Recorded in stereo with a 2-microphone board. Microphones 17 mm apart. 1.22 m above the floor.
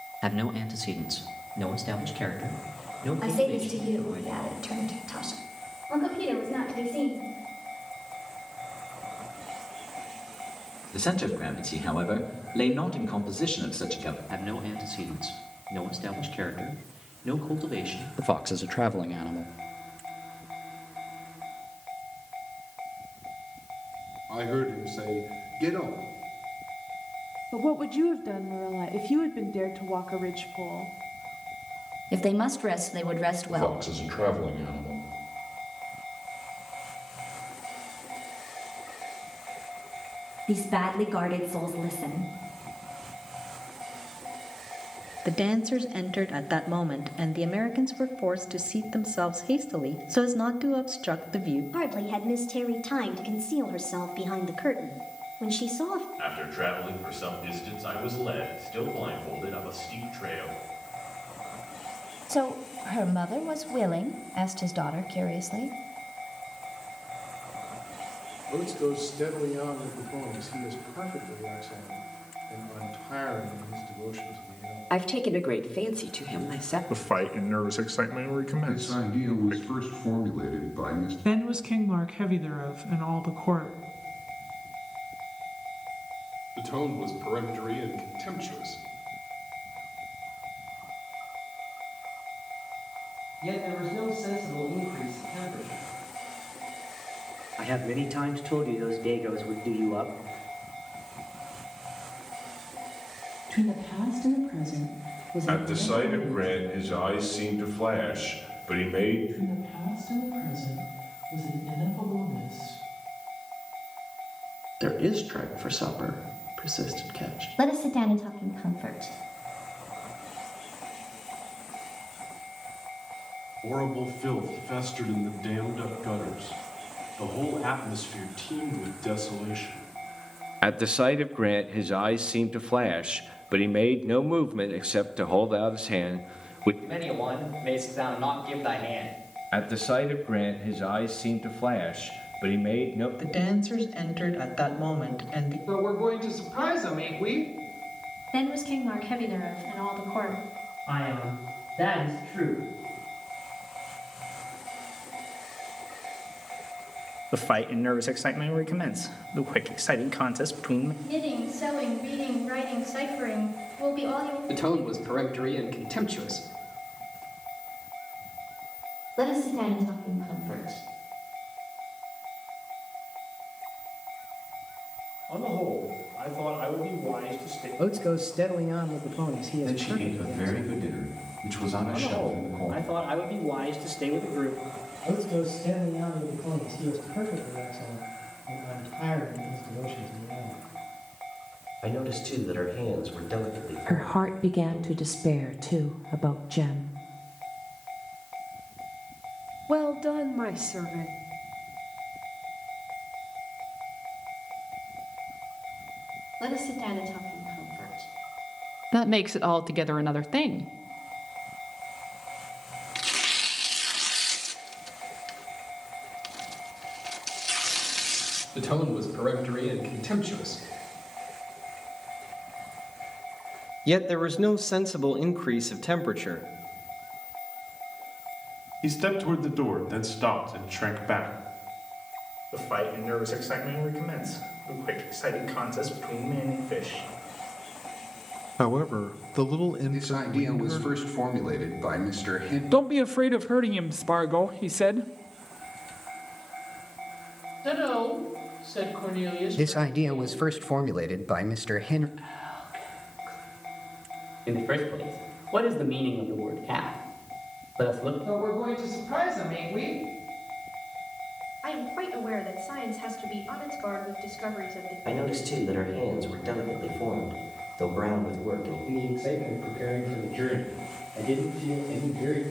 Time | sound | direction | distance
0.2 | a man speaking | 25° right (ahead or behind) | 1.0 m
3.2 | a woman speaking | 45° right (ahead or behind) | 5.5 m
5.9 | a woman speaking | 70° left (ahead or behind) | 6.5 m
10.9 | a man speaking | 65° left (ahead or behind) | 2 m
14.3 | a man speaking | 70° right (ahead or behind) | 1.9 m
18.2 | a man speaking | 15° left (ahead or behind) | 0.7 m
24.3 | a man speaking | 65° right (ahead or behind) | 2.5 m
27.5 | a woman speaking | 80° left | 0.7 m
32.1 | a woman speaking | 5° right (ahead or behind) | 1.1 m
33.5 | a man speaking | 25° right (ahead or behind) | 4.5 m
40.5 | a woman speaking | 15° right (ahead or behind) | 2.5 m
45.2 | a woman speaking | 65° right (ahead or behind) | 0.9 m
51.7 | a woman speaking | 50° left (ahead or behind) | 1.6 m
56.2 | a man speaking | 15° left (ahead or behind) | 8 m
62.3 | a woman speaking | 10° left (ahead or behind) | 0.7 m
68.5 | a man speaking | 15° right (ahead or behind) | 4 m
74.9 | a woman speaking | 60° left (ahead or behind) | 1.5 m
76.9 | a man speaking | 20° right (ahead or behind) | 1.1 m
78.7 | a man speaking | 80° left | 3 m
81.2 | a woman speaking | 50° right (ahead or behind) | 1.2 m
86.6 | a man speaking | centre (ahead or behind) | 4 m
93.4 | a man speaking | 60° left (ahead or behind) | 7.5 m
97.6 | a man speaking | 65° right (ahead or behind) | 2 m
103.5 | a woman speaking | 50° right (ahead or behind) | 2.5 m
105.5 | a man speaking | 20° left (ahead or behind) | 6 m
109.3 | a woman speaking | 35° left (ahead or behind) | 8 m
114.8 | a woman speaking | 65° right (ahead or behind) | 2 m
117.6 | a woman speaking | 75° left (ahead or behind) | 1.3 m
123.6 | a man speaking | 40° left (ahead or behind) | 4 m
130.6 | a man speaking | 70° right (ahead or behind) | 0.6 m
136.8 | a man speaking | 45° right (ahead or behind) | 6.5 m
139.5 | a man speaking | 65° left (ahead or behind) | 0.9 m
143.2 | a woman speaking | 85° left | 2 m
145.7 | a woman speaking | 80° left | 5 m
148.3 | a woman speaking | 80° left | 3.5 m
150.9 | a man speaking | 80° left | 5.5 m
157.3 | a man speaking | 20° right (ahead or behind) | 0.9 m
161.0 | a woman speaking | 10° right (ahead or behind) | 6.5 m
164.5 | a man speaking | 60° left (ahead or behind) | 2.5 m
169.2 | a woman speaking | centre (ahead or behind) | 3.5 m
175.3 | a man speaking | 30° right (ahead or behind) | 5.5 m
177.8 | a man speaking | 50° right (ahead or behind) | 1.1 m
179.6 | a man speaking | 15° right (ahead or behind) | 7.5 m
181.9 | a man speaking | 40° right (ahead or behind) | 3 m
185.1 | a man speaking | 90° left | 6 m
191.8 | a man speaking | 60° left (ahead or behind) | 4.5 m
193.9 | a woman speaking | centre (ahead or behind) | 0.7 m
199.7 | a woman speaking | 70° right (ahead or behind) | 1.3 m
206.4 | a woman speaking | 45° left (ahead or behind) | 3.5 m
208.9 | a woman speaking | 35° right (ahead or behind) | 0.5 m
212.9 | tearing paper | 10° left (ahead or behind) | 0.8 m
218.6 | a man speaking | 30° left (ahead or behind) | 5 m
223.9 | a man speaking | 30° left (ahead or behind) | 0.8 m
228.8 | a man speaking | 20° right (ahead or behind) | 2 m
232.5 | a man speaking | 15° left (ahead or behind) | 4.5 m
238.6 | a man speaking | 30° left (ahead or behind) | 0.7 m
239.9 | a man speaking | 30° right (ahead or behind) | 3 m
242.7 | a man speaking | 25° right (ahead or behind) | 0.5 m
247.6 | a woman speaking | 40° left (ahead or behind) | 7 m
249.6 | a man speaking | 25° right (ahead or behind) | 0.6 m
252.2 | whispering | 50° right (ahead or behind) | 3.5 m
254.5 | a man speaking | 50° right (ahead or behind) | 4 m
258.2 | a woman speaking | centre (ahead or behind) | 6 m
261.6 | a woman speaking | 50° left (ahead or behind) | 4.5 m
265.1 | a man speaking | 5° left (ahead or behind) | 4.5 m
268.9 | a man speaking | 15° left (ahead or behind) | 8.5 m